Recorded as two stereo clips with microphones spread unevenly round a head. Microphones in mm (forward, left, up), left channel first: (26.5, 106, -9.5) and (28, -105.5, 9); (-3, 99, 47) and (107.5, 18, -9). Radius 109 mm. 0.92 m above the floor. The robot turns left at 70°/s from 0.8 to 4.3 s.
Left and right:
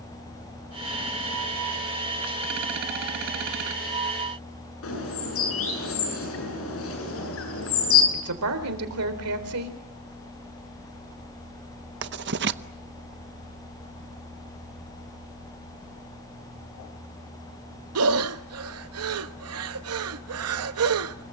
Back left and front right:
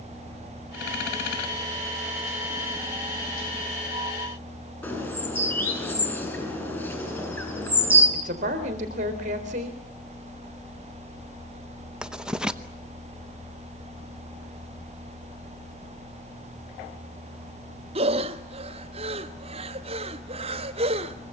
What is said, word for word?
It's a bargain, declared Patsy.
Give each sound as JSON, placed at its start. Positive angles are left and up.
{"t": 4.8, "sound": "a bird", "azimuth_deg": 70, "distance_m": 8.5}
{"t": 8.1, "sound": "a woman speaking", "azimuth_deg": -75, "distance_m": 3.5}
{"t": 12.0, "sound": "writing", "azimuth_deg": -90, "distance_m": 0.8}
{"t": 17.9, "sound": "breathing", "azimuth_deg": -80, "distance_m": 1.0}